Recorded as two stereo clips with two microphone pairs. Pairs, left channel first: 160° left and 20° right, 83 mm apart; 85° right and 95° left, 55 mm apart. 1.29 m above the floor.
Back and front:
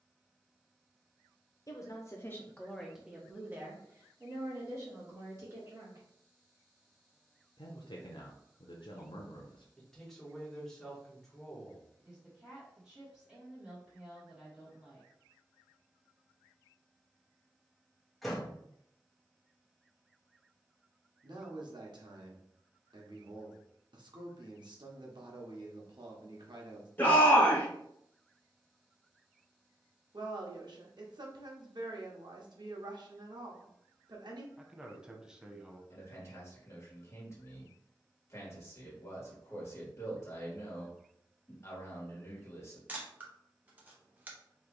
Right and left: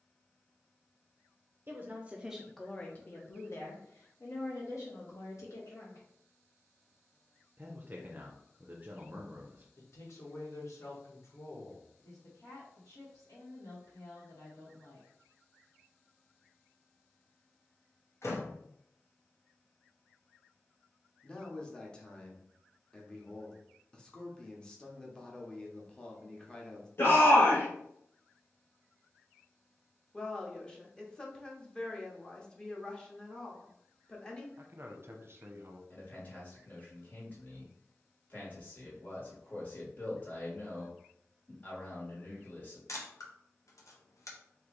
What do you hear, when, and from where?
1.7 s a woman speaking: 130° left, 0.7 m; by 6.0 s 70° right, 2 m
7.6 s a man speaking: 145° left, 0.5 m
9.8 s a man speaking: 115° right, 1.6 m
12.0 s a woman speaking: 95° right, 1.5 m
18.2 s a door slam: 110° right, 0.9 m
21.2 s a man speaking: 15° right, 0.9 m
27.0 s a shout: 130° right, 1.3 m
30.1 s a woman speaking: 10° right, 0.9 m
34.6 s a man speaking: 60° left, 0.6 m
35.9 s a man speaking: 140° right, 1.7 m
42.9 s a camera shutter: 85° right, 0.9 m